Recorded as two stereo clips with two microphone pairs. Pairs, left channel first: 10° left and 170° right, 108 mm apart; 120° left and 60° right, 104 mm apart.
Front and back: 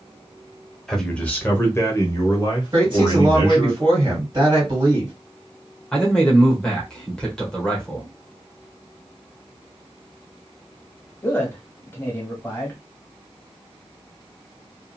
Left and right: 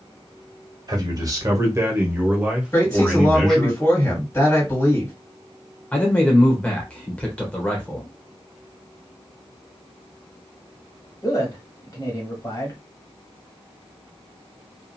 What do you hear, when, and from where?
0.9 s a man speaking: 70° right, 1.1 m; by 3.7 s 35° left, 1.4 m
2.7 s a woman speaking: 165° left, 1.8 m
5.9 s a man speaking: 75° left, 0.8 m
11.2 s a man speaking: 75° left, 1.5 m